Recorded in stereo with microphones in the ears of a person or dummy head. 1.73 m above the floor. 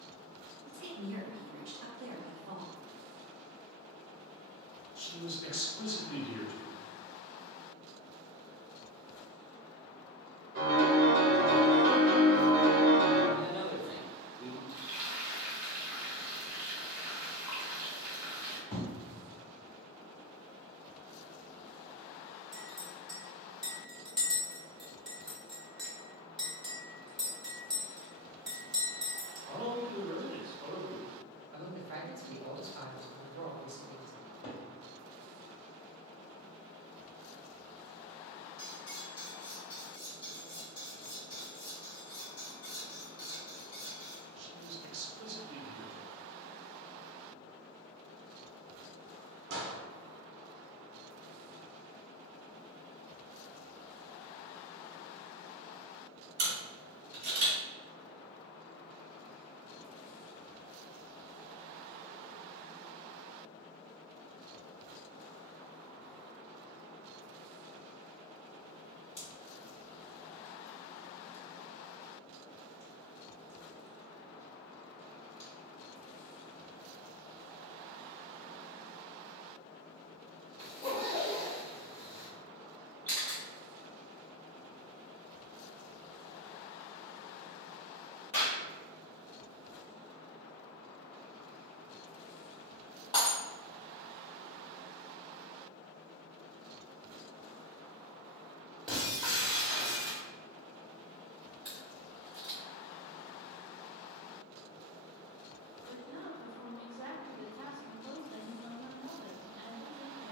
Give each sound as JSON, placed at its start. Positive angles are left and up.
{"t": 0.7, "sound": "a woman speaking", "side_deg": -55, "distance_m": 0.5}
{"t": 5.0, "sound": "a man speaking", "side_deg": 80, "distance_m": 1.7}
{"t": 10.6, "sound": "a piano", "side_deg": -45, "distance_m": 0.9}
{"t": 13.4, "sound": "a man speaking", "side_deg": 5, "distance_m": 0.8}
{"t": 14.7, "sound": "frying", "side_deg": -10, "distance_m": 0.6}
{"t": 18.7, "sound": "an explosion", "side_deg": 35, "distance_m": 1.1}
{"t": 22.5, "sound": "a clink", "side_deg": 0, "distance_m": 0.9}
{"t": 29.5, "sound": "a man speaking", "side_deg": -10, "distance_m": 1.6}
{"t": 31.5, "sound": "a man speaking", "side_deg": -65, "distance_m": 1.2}
{"t": 34.2, "sound": "a cupboard door", "side_deg": 45, "distance_m": 2.0}
{"t": 38.6, "sound": "cutlery clinking", "side_deg": 25, "distance_m": 1.1}
{"t": 44.4, "sound": "a man speaking", "side_deg": -65, "distance_m": 0.7}
{"t": 49.5, "sound": "a gunshot", "side_deg": -65, "distance_m": 0.8}
{"t": 56.4, "sound": "a camera shutter", "side_deg": -55, "distance_m": 1.5}
{"t": 69.2, "sound": "a pop", "side_deg": 15, "distance_m": 2.0}
{"t": 80.6, "sound": "a zipper", "side_deg": 30, "distance_m": 1.5}
{"t": 83.1, "sound": "a camera shutter", "side_deg": 10, "distance_m": 0.8}
{"t": 88.3, "sound": "a clap", "side_deg": 30, "distance_m": 0.8}
{"t": 93.1, "sound": "breaking glass", "side_deg": 25, "distance_m": 1.5}
{"t": 98.9, "sound": "breaking glass", "side_deg": 5, "distance_m": 1.1}
{"t": 101.7, "sound": "a camera shutter", "side_deg": -10, "distance_m": 1.7}
{"t": 105.9, "sound": "a woman speaking", "side_deg": -25, "distance_m": 0.5}